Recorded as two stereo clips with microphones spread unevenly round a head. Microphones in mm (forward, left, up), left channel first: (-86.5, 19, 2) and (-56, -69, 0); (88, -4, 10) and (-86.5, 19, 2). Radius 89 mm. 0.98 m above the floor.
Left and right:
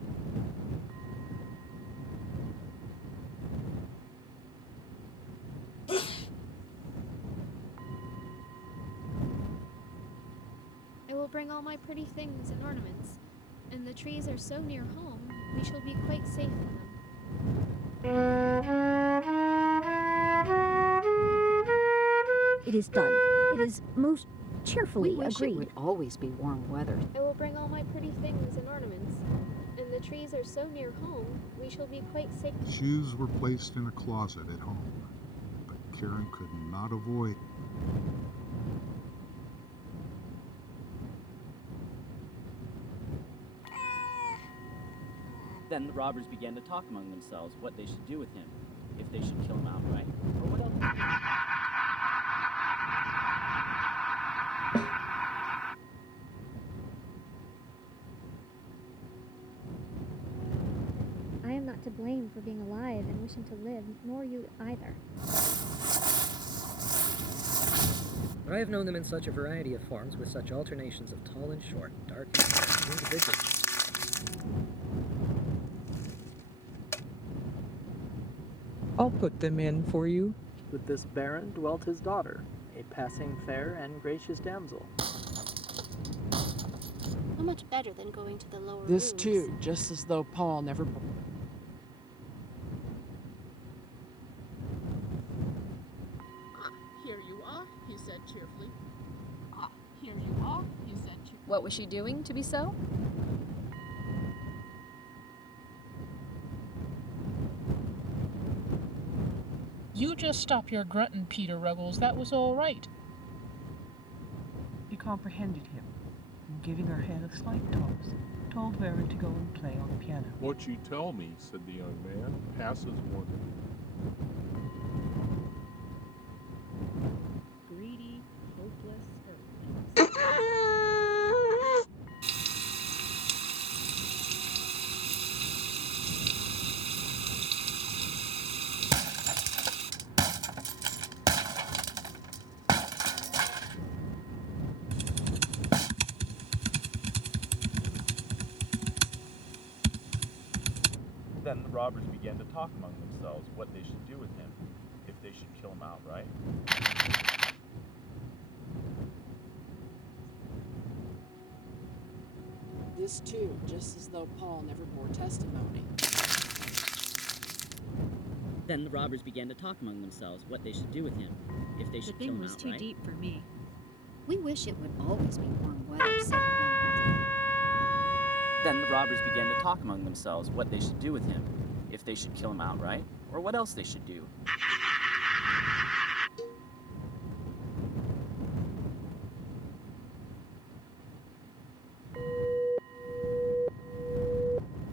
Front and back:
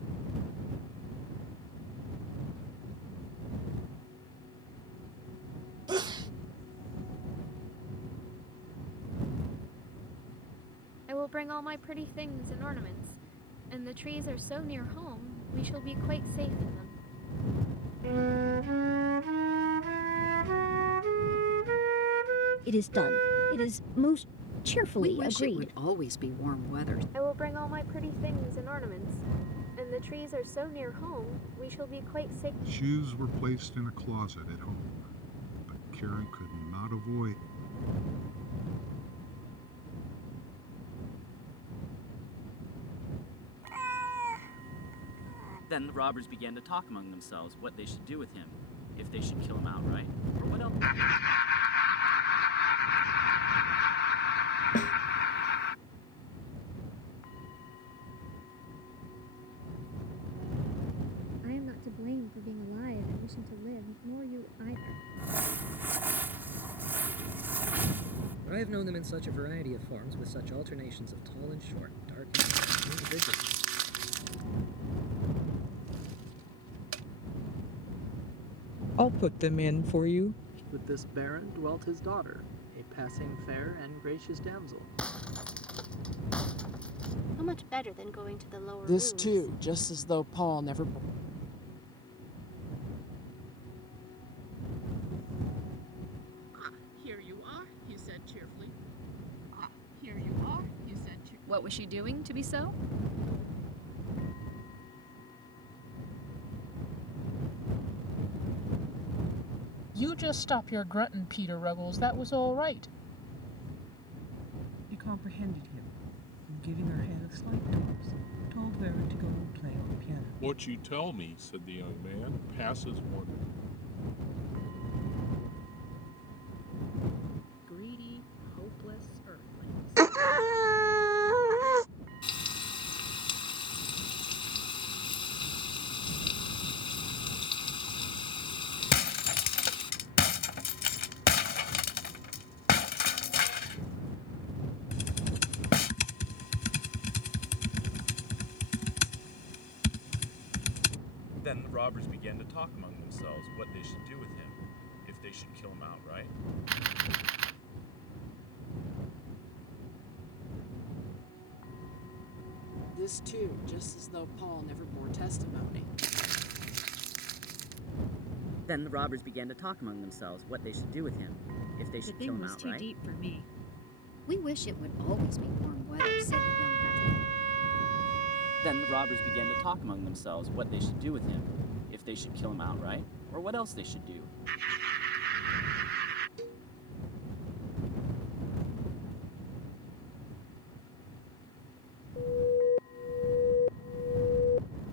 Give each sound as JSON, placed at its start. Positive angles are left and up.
{"t": 5.9, "sound": "a sneeze", "azimuth_deg": 110}
{"t": 11.1, "sound": "a woman speaking", "azimuth_deg": 90}
{"t": 18.0, "sound": "a flute", "azimuth_deg": -150}
{"t": 22.7, "sound": "a woman speaking", "azimuth_deg": -25}
{"t": 25.0, "sound": "a woman speaking", "azimuth_deg": 25}
{"t": 27.1, "sound": "a woman speaking", "azimuth_deg": 95}
{"t": 32.6, "sound": "a man speaking", "azimuth_deg": 155}
{"t": 43.6, "sound": "a cat meowing", "azimuth_deg": 95}
{"t": 45.7, "sound": "a man speaking", "azimuth_deg": -15}
{"t": 50.8, "sound": "laughter", "azimuth_deg": 25}
{"t": 54.8, "sound": "a snare drum", "azimuth_deg": 40}
{"t": 61.4, "sound": "a woman speaking", "azimuth_deg": -150}
{"t": 65.2, "sound": "crumpling", "azimuth_deg": -105}
{"t": 68.5, "sound": "a man speaking", "azimuth_deg": -145}
{"t": 72.3, "sound": "crumpling", "azimuth_deg": 170}
{"t": 79.0, "sound": "a woman speaking", "azimuth_deg": 20}
{"t": 80.7, "sound": "a man speaking", "azimuth_deg": 175}
{"t": 85.0, "sound": "breaking glass", "azimuth_deg": -90}
{"t": 87.4, "sound": "a woman speaking", "azimuth_deg": -90}
{"t": 88.9, "sound": "a woman speaking", "azimuth_deg": -20}
{"t": 96.5, "sound": "a woman speaking", "azimuth_deg": 150}
{"t": 99.5, "sound": "a woman speaking", "azimuth_deg": 130}
{"t": 101.5, "sound": "a woman speaking", "azimuth_deg": 155}
{"t": 110.0, "sound": "a woman speaking", "azimuth_deg": -75}
{"t": 114.9, "sound": "a woman speaking", "azimuth_deg": -150}
{"t": 120.4, "sound": "a man speaking", "azimuth_deg": 45}
{"t": 127.7, "sound": "a woman speaking", "azimuth_deg": 60}
{"t": 130.0, "sound": "a scream", "azimuth_deg": 100}
{"t": 132.2, "sound": "frying", "azimuth_deg": -70}
{"t": 138.9, "sound": "breaking glass", "azimuth_deg": -25}
{"t": 144.9, "sound": "typing on a keyboard", "azimuth_deg": -55}
{"t": 151.4, "sound": "a man speaking", "azimuth_deg": 30}
{"t": 156.7, "sound": "a camera shutter", "azimuth_deg": -165}
{"t": 163.0, "sound": "a woman speaking", "azimuth_deg": -45}
{"t": 166.0, "sound": "crumpling", "azimuth_deg": -165}
{"t": 168.7, "sound": "a man speaking", "azimuth_deg": 95}
{"t": 172.1, "sound": "a woman speaking", "azimuth_deg": -60}
{"t": 174.3, "sound": "a woman speaking", "azimuth_deg": -55}
{"t": 176.0, "sound": "a trumpet", "azimuth_deg": 165}
{"t": 178.6, "sound": "a man speaking", "azimuth_deg": -120}
{"t": 184.5, "sound": "laughter", "azimuth_deg": -155}
{"t": 186.4, "sound": "a cowbell", "azimuth_deg": 145}
{"t": 192.2, "sound": "an alarm", "azimuth_deg": 10}